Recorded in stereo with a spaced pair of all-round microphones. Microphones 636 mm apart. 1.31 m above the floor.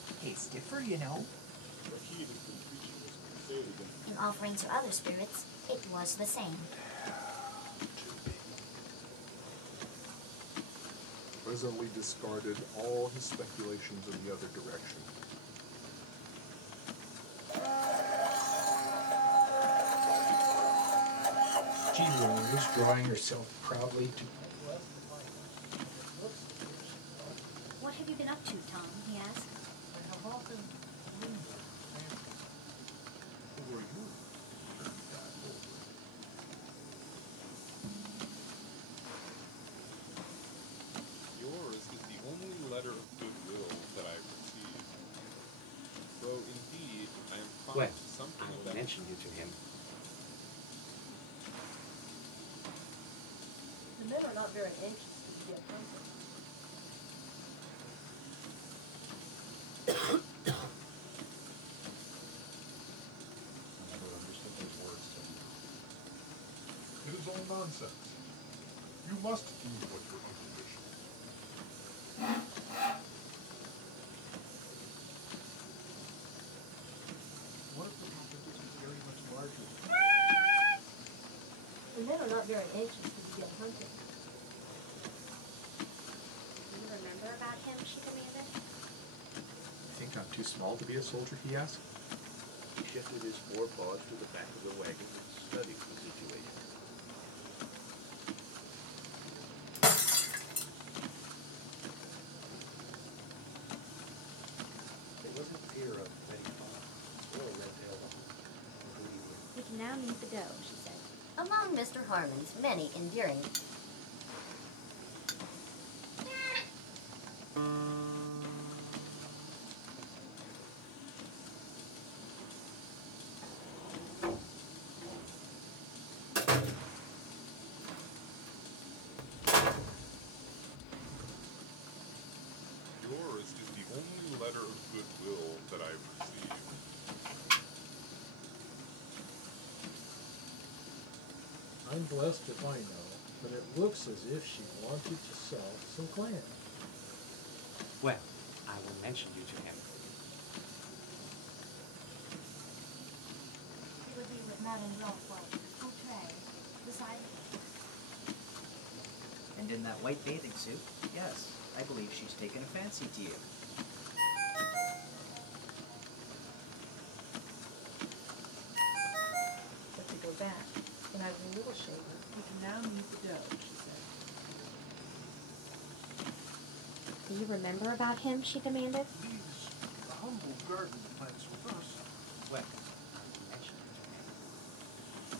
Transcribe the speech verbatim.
a stiffer, you know. In offering to other spirits, it was the same. Presently discarded all his speculations in the other direction. Jean rose, drawing herself proudly to my left. What have you been up to, Tom? He asked. I have often wondered. Who are you? Yours is the only letter of goodwill that I have received. Though indeed I am promised well, something I will about mention you to him. The men are not very anxious to get hunted. I never understood those words. It is all nonsense. You must do what your uncle wishes. What if the package is very much larger? The men are not very anxious to begin hunting. Do you remember about him, she demanded? You think I'm too small to be a soldier, he asked. He shifted his forepaws to the back of the wagon and studied the situation. It wasn't fear of Betty Fox or Red-tailed Uncle. We can now knead the dough, she said. Among Mister Harmon's many endearing... Yours is the only letter of goodwill that I have received. I'm blessed if I know, but it looks as if she wanted to sell some clams. Well, I will mention you to him. It would be with Madame Rothwell, Coutray, beside me. And in that white bathing suit, yes, I believe she's taken a fancy to you. But to go back, when I was a little shaver, we can now knead the dough, she said. Do you remember about him, she demanded? These humble garden plants with us. Well,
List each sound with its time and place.
0.2 s a woman speaking: 5° right (ahead or behind), 0.9 m
1.9 s a man speaking: 10° left (ahead or behind), 1.0 m
4.1 s a woman speaking: 40° left (ahead or behind), 0.8 m
6.7 s whispering: 60° left (ahead or behind), 0.6 m
11.4 s a man speaking: 5° left (ahead or behind), 0.7 m
17.5 s a blender: 15° left (ahead or behind), 1.1 m
21.9 s a man speaking: 35° right (ahead or behind), 1.5 m
24.4 s a man speaking: 80° right, 1.4 m
27.8 s a woman speaking: 55° right (ahead or behind), 1.1 m
29.9 s a man speaking: 75° right (ahead or behind), 1.5 m
33.6 s a man speaking: 25° right (ahead or behind), 1.5 m
37.8 s dishes clattering: 45° right (ahead or behind), 1.0 m
41.4 s a man speaking: 10° left (ahead or behind), 0.5 m
47.7 s a man speaking: 15° left (ahead or behind), 0.8 m
54.0 s a woman speaking: 65° right (ahead or behind), 1.4 m
59.9 s a cough: 60° right (ahead or behind), 0.7 m
63.8 s a man speaking: 80° right, 1.4 m
67.0 s a man speaking: 30° right (ahead or behind), 1.5 m
72.2 s sawing: 40° left (ahead or behind), 0.6 m
77.7 s a man speaking: 30° left (ahead or behind), 0.7 m
79.9 s singing: 15° right (ahead or behind), 0.8 m
81.9 s a woman speaking: 75° right (ahead or behind), 1.5 m
86.7 s a woman speaking: 65° right (ahead or behind), 1.1 m
89.8 s a man speaking: 20° right (ahead or behind), 0.9 m
92.8 s a man speaking: 15° right (ahead or behind), 0.7 m
99.8 s breaking glass: 35° left (ahead or behind), 0.7 m
105.2 s a man speaking: 70° right (ahead or behind), 1.2 m
109.5 s a woman speaking: centre (ahead or behind), 0.6 m
111.4 s a woman speaking: 70° left (ahead or behind), 0.8 m
113.5 s a bell: centre (ahead or behind), 0.8 m
116.2 s a cat meowing: 40° right (ahead or behind), 1.1 m
117.6 s a guitar: 55° right (ahead or behind), 0.8 m
123.4 s a sliding door: 20° right (ahead or behind), 1.3 m
126.3 s a door slam: 80° right, 1.0 m
133.0 s a man speaking: 80° right, 0.7 m
136.2 s a squeak: 45° right (ahead or behind), 1.6 m
141.8 s a man speaking: 15° left (ahead or behind), 0.9 m
148.0 s a man speaking: 45° left (ahead or behind), 0.6 m
154.1 s a woman speaking: 80° right, 1.5 m
159.6 s a man speaking: 30° left (ahead or behind), 0.6 m
164.2 s a ringtone: 55° right (ahead or behind), 0.7 m
170.0 s a woman speaking: 70° right (ahead or behind), 1.1 m
172.3 s a woman speaking: 35° right (ahead or behind), 0.6 m
177.3 s a woman speaking: 10° left (ahead or behind), 0.5 m
179.1 s a man speaking: 40° right (ahead or behind), 1.1 m
182.5 s a man speaking: 50° right (ahead or behind), 0.7 m